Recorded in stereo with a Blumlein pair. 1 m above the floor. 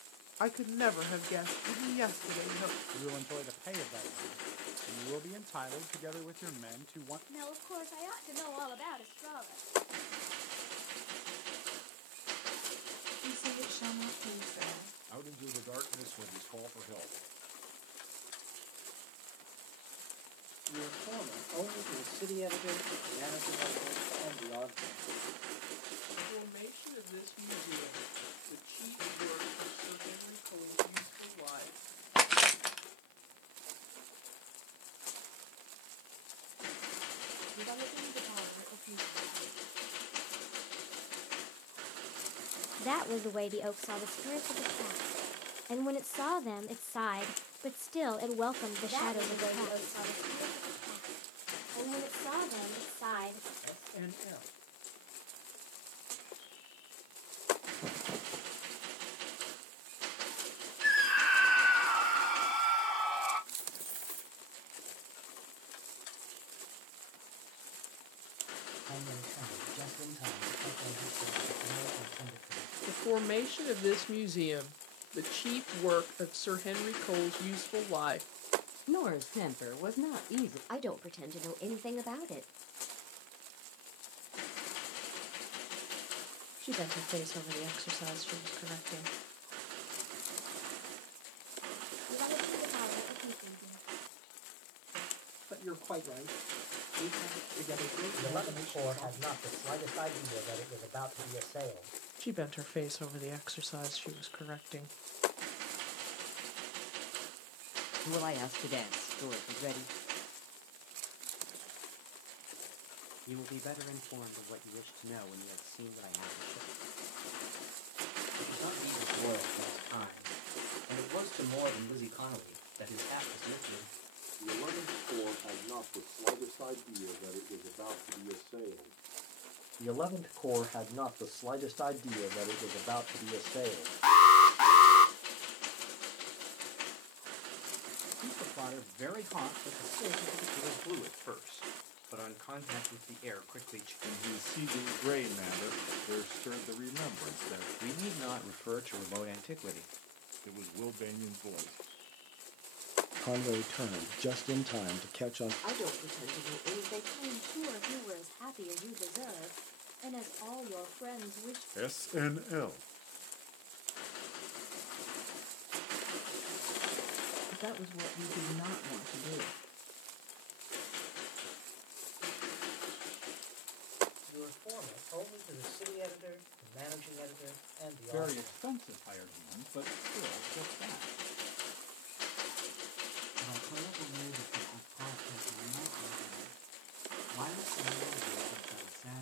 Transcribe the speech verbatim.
I could never have guessed, even yesterday, you know... You will enjoy the pay of that land, and you will be entitled, together with your men, to one... Now, of course, I ought to know all about Estrada. You say it shall not be, sir. Out into the darkness when you call for help. Your former, only to the city editor, the amateur editor, and the author. The formation of this museum, the chief work for certainly calling useful life. Developing the power of useful life. That was the way the oak saw the spirits of the past, and when it saw them, it sighed, but still it welcomed the that shadows of the past. And when it saw them, it sighed. F and F. The formation of this museum, the chief work of Sir Henry Cole's useful life. Nora's temper was not easy. I don't pretend to know anything about it. She bent her face over the exercise she was correcting. But you're quite right. We have it together. The eleventh Corps has not the slightest idea that it was about to be assailed. She bent her face over the exercise she was correcting. Who will I ask to dance? Stuart is ready. You will be better informed of what you wish to know when you have seen what I have to show. It was not even royal for its time, and it was to more than Lizzie Connolly that his hat was lifted. The eleventh Corps had not the slightest idea that it was about to be assailed. The eleventh Corps had not the slightest idea that it was about to be assailed. Keep the fire very hot with the silk until it blue at first, but on contact with the air quickly changes. In his seething gray matter, there stirred the remembrance that we need not refer to remote antiquity. It was Will Banion's voice. Conway turned just in time to catch on. I don't pretend to know anything. I'm sure you were as happy as you deserve, and as all your friends wish. S N L. But that was what we did not want to do. Your foreman told me to the city editor, the managing editor, and the Very author. Expensive hired hand, but still just that. Why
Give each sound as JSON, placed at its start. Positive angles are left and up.
{"t": 0.4, "sound": "a woman speaking", "azimuth_deg": 55, "distance_m": 0.5}
{"t": 2.9, "sound": "a man speaking", "azimuth_deg": -5, "distance_m": 0.6}
{"t": 7.3, "sound": "a woman speaking", "azimuth_deg": 25, "distance_m": 1.3}
{"t": 13.2, "sound": "a woman speaking", "azimuth_deg": -60, "distance_m": 1.5}
{"t": 15.1, "sound": "a man speaking", "azimuth_deg": -35, "distance_m": 1.2}
{"t": 20.7, "sound": "a man speaking", "azimuth_deg": -15, "distance_m": 2.0}
{"t": 26.1, "sound": "a woman speaking", "azimuth_deg": 65, "distance_m": 1.0}
{"t": 31.0, "sound": "crushing", "azimuth_deg": -5, "distance_m": 0.9}
{"t": 37.5, "sound": "a woman speaking", "azimuth_deg": -55, "distance_m": 0.8}
{"t": 42.8, "sound": "a woman speaking", "azimuth_deg": 10, "distance_m": 0.6}
{"t": 48.9, "sound": "a woman speaking", "azimuth_deg": -50, "distance_m": 2.0}
{"t": 53.6, "sound": "a man speaking", "azimuth_deg": 65, "distance_m": 0.6}
{"t": 57.8, "sound": "crumpling", "azimuth_deg": -10, "distance_m": 0.5}
{"t": 60.8, "sound": "a scream", "azimuth_deg": 0, "distance_m": 1.9}
{"t": 63.5, "sound": "keys jangling", "azimuth_deg": -45, "distance_m": 1.3}
{"t": 68.8, "sound": "a man speaking", "azimuth_deg": -5, "distance_m": 2.5}
{"t": 72.9, "sound": "a woman speaking", "azimuth_deg": 40, "distance_m": 0.6}
{"t": 78.9, "sound": "a woman speaking", "azimuth_deg": 50, "distance_m": 0.5}
{"t": 80.7, "sound": "a woman speaking", "azimuth_deg": -5, "distance_m": 0.9}
{"t": 86.6, "sound": "a woman speaking", "azimuth_deg": -15, "distance_m": 1.1}
{"t": 92.1, "sound": "a woman speaking", "azimuth_deg": -65, "distance_m": 0.5}
{"t": 95.5, "sound": "a man speaking", "azimuth_deg": -10, "distance_m": 1.9}
{"t": 98.2, "sound": "a man speaking", "azimuth_deg": -5, "distance_m": 2.5}
{"t": 102.2, "sound": "a woman speaking", "azimuth_deg": 5, "distance_m": 0.8}
{"t": 108.0, "sound": "a woman speaking", "azimuth_deg": 40, "distance_m": 0.7}
{"t": 113.3, "sound": "a man speaking", "azimuth_deg": 55, "distance_m": 0.5}
{"t": 118.4, "sound": "a man speaking", "azimuth_deg": -65, "distance_m": 2.5}
{"t": 124.4, "sound": "a man speaking", "azimuth_deg": -20, "distance_m": 2.0}
{"t": 129.8, "sound": "a man speaking", "azimuth_deg": 0, "distance_m": 1.3}
{"t": 134.0, "sound": "an alarm", "azimuth_deg": 40, "distance_m": 0.8}
{"t": 138.2, "sound": "a man speaking", "azimuth_deg": -25, "distance_m": 1.3}
{"t": 140.6, "sound": "a man speaking", "azimuth_deg": 5, "distance_m": 1.7}
{"t": 144.0, "sound": "a man speaking", "azimuth_deg": 40, "distance_m": 0.9}
{"t": 147.8, "sound": "a man speaking", "azimuth_deg": 20, "distance_m": 1.1}
{"t": 150.4, "sound": "a man speaking", "azimuth_deg": -55, "distance_m": 0.6}
{"t": 153.2, "sound": "a man speaking", "azimuth_deg": 0, "distance_m": 0.7}
{"t": 155.6, "sound": "a woman speaking", "azimuth_deg": 5, "distance_m": 1.8}
{"t": 157.1, "sound": "a woman speaking", "azimuth_deg": 0, "distance_m": 1.8}
{"t": 161.8, "sound": "a man speaking", "azimuth_deg": 20, "distance_m": 0.6}
{"t": 167.5, "sound": "a woman speaking", "azimuth_deg": 25, "distance_m": 0.9}
{"t": 174.3, "sound": "a man speaking", "azimuth_deg": -10, "distance_m": 2.5}
{"t": 178.1, "sound": "a man speaking", "azimuth_deg": 40, "distance_m": 1.0}
{"t": 183.4, "sound": "a woman speaking", "azimuth_deg": -5, "distance_m": 2.5}